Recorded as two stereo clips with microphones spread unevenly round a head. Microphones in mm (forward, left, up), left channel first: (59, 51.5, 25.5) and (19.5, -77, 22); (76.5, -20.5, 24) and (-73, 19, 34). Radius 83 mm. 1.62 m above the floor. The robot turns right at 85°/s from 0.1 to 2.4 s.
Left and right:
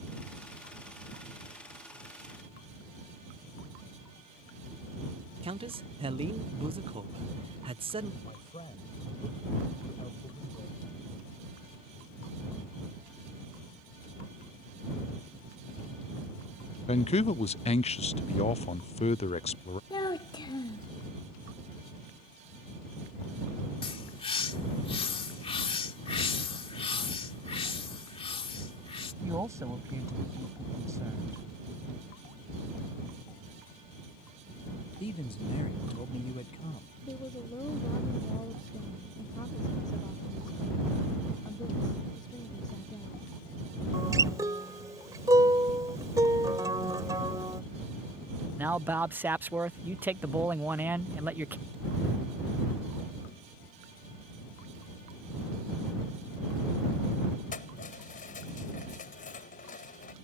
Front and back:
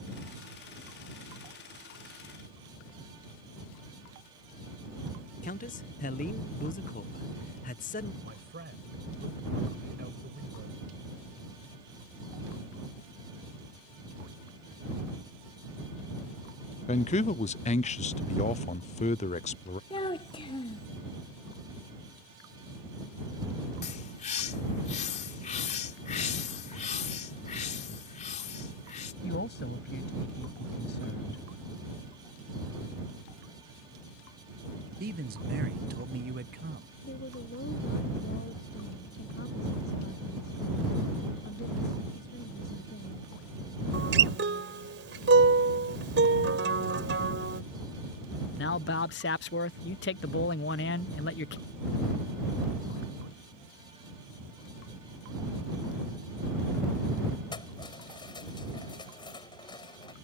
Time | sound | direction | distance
5.4 | a man speaking | 55° right | ?
8.2 | a man speaking | 135° left | ?
16.9 | a man speaking | 30° left | ?
19.9 | a child speaking | 35° left | ?
23.8 | a bird | 30° left | ?
29.2 | a woman speaking | 40° right | ?
35.0 | a man speaking | 135° left | ?
37.0 | a woman speaking | 10° left | ?
43.9 | a guitar | straight behind | ?
48.6 | a man speaking | 30° right | ?
57.5 | keys jangling | 50° left | ?